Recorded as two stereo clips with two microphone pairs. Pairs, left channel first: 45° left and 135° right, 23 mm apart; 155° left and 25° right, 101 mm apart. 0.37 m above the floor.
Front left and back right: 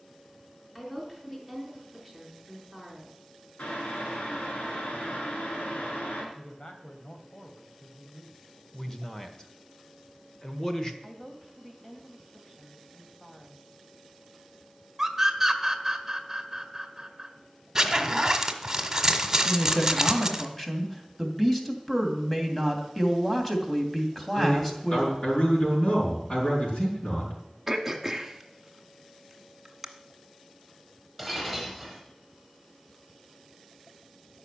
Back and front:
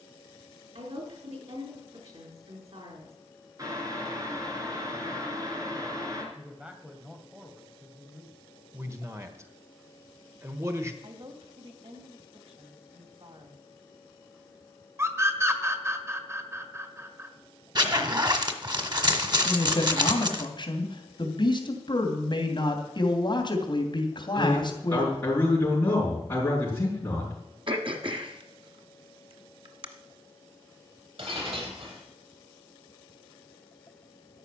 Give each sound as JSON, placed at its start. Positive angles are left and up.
{"t": 0.8, "sound": "a woman speaking", "azimuth_deg": -35, "distance_m": 4.0}
{"t": 3.6, "sound": "boiling", "azimuth_deg": 30, "distance_m": 3.5}
{"t": 6.3, "sound": "a man speaking", "azimuth_deg": 50, "distance_m": 2.5}
{"t": 8.7, "sound": "a man speaking", "azimuth_deg": 0, "distance_m": 1.2}
{"t": 11.0, "sound": "a woman speaking", "azimuth_deg": -25, "distance_m": 2.5}
{"t": 15.0, "sound": "a scream", "azimuth_deg": -80, "distance_m": 1.6}
{"t": 17.8, "sound": "a zipper", "azimuth_deg": -70, "distance_m": 1.4}
{"t": 19.4, "sound": "a man speaking", "azimuth_deg": 120, "distance_m": 2.5}
{"t": 24.4, "sound": "a man speaking", "azimuth_deg": 90, "distance_m": 5.5}
{"t": 27.7, "sound": "throat clearing", "azimuth_deg": -60, "distance_m": 1.3}
{"t": 31.2, "sound": "breaking glass", "azimuth_deg": -45, "distance_m": 4.5}